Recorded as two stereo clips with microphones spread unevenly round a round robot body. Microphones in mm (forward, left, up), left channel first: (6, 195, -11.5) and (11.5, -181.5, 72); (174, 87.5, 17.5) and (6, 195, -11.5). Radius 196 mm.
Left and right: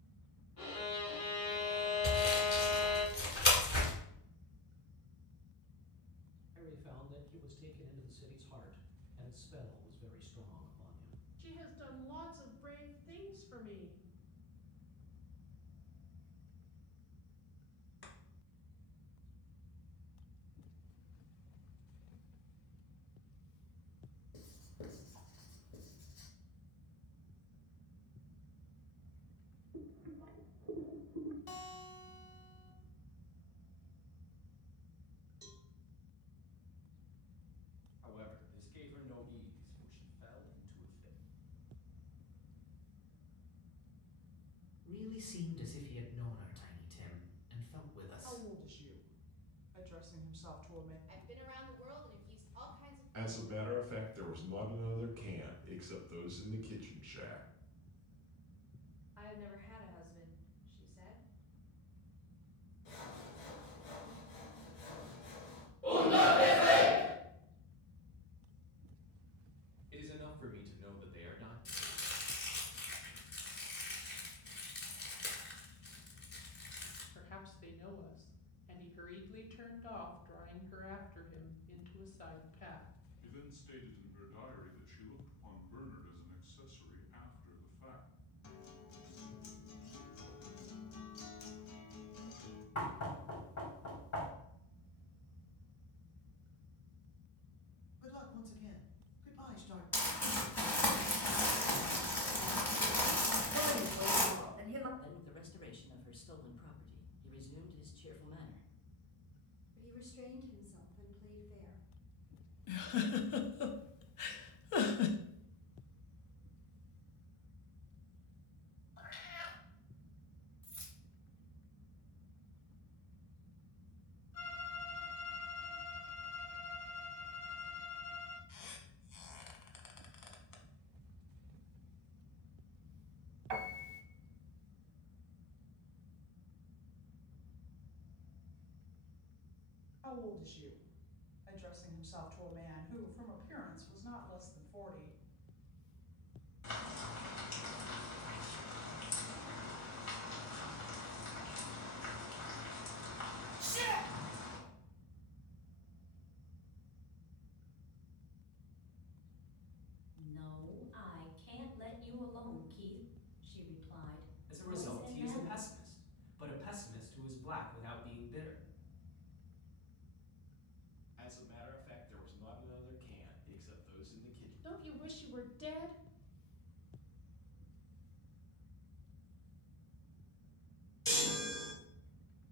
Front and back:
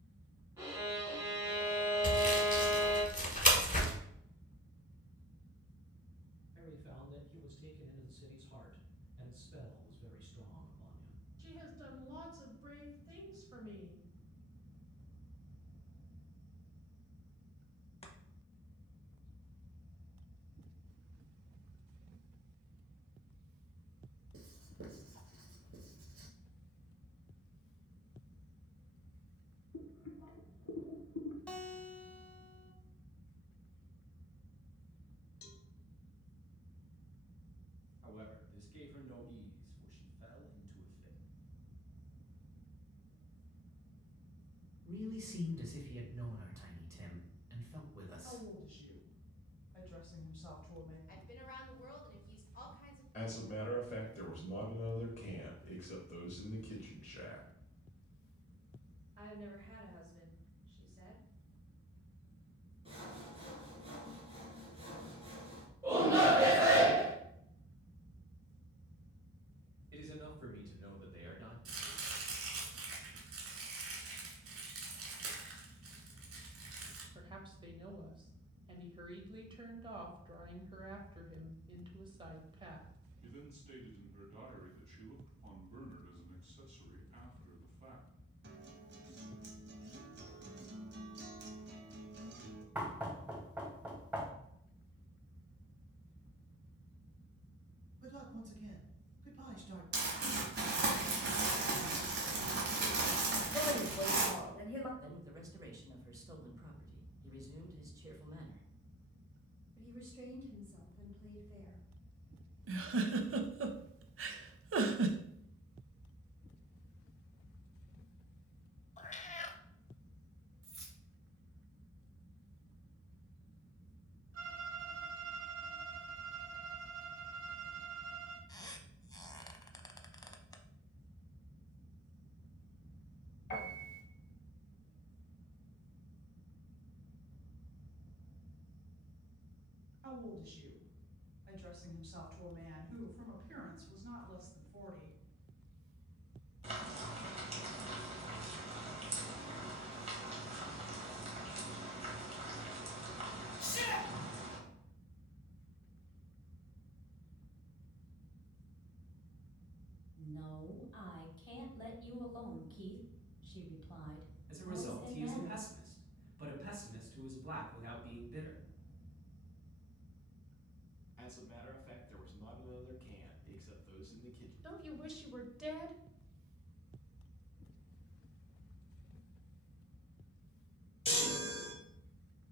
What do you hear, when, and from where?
0.6 s a violin: 70° left, 2 m
2.0 s sawing: 25° left, 1.7 m
6.5 s a man speaking: 175° right, 1.3 m
11.4 s a woman speaking: 140° left, 1.4 m
18.0 s chopping: 35° left, 1.1 m
24.3 s writing: 130° left, 1.5 m
29.7 s boiling: 45° right, 0.6 m
31.5 s a guitar: 55° left, 1.2 m
35.4 s a cowbell: 5° right, 0.7 m
38.0 s a man speaking: 100° left, 2.5 m
44.9 s a man speaking: 110° left, 1.4 m
48.2 s a woman speaking: 125° right, 1.0 m
51.1 s a woman speaking: 5° right, 1.0 m
53.1 s a man speaking: 60° right, 1.0 m
59.2 s a woman speaking: 170° left, 1.7 m
62.9 s sawing: 80° left, 1.9 m
65.8 s a shout: 130° left, 1.0 m
69.9 s a man speaking: 175° right, 1.4 m
71.7 s chopping: 155° left, 1.2 m
77.2 s a woman speaking: 115° left, 1.0 m
83.2 s a man speaking: 95° left, 2.5 m
88.4 s a guitar: 125° left, 0.8 m
92.8 s knocking: 75° left, 1.5 m
98.0 s a man speaking: 105° left, 2.5 m
99.9 s crumpling: 170° left, 0.8 m
103.5 s a woman speaking: 120° right, 0.9 m
105.0 s a man speaking: 115° left, 0.9 m
109.8 s a woman speaking: 120° left, 1.3 m
112.7 s a giggle: 135° left, 0.5 m
119.0 s a cat meowing: 30° left, 0.5 m
120.6 s keys jangling: 170° left, 1.3 m
124.3 s a violin: 145° left, 0.9 m
128.5 s a squeak: 45° left, 0.8 m
133.5 s a piano: 80° right, 0.8 m
140.0 s a woman speaking: 165° left, 1.6 m
146.6 s frying: 100° left, 1.6 m
153.6 s a shout: 40° right, 1.8 m
160.2 s a woman speaking: 40° left, 2.5 m
164.5 s a man speaking: 115° left, 2.5 m
171.2 s a man speaking: 50° left, 2.5 m
174.6 s a woman speaking: 80° left, 1.0 m
181.1 s a chime: 30° left, 1.9 m